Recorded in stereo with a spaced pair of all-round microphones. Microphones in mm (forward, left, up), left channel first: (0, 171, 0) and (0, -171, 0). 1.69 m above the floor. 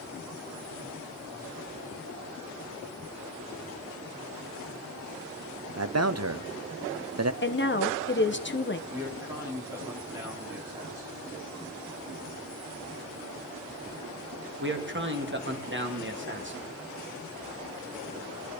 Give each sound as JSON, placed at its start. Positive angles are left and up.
{"t": 5.8, "sound": "a man speaking", "side_deg": -50, "distance_m": 0.8}
{"t": 7.4, "sound": "a woman speaking", "side_deg": 35, "distance_m": 1.0}
{"t": 8.9, "sound": "a man speaking", "side_deg": -10, "distance_m": 4.5}
{"t": 14.6, "sound": "a man speaking", "side_deg": -35, "distance_m": 1.9}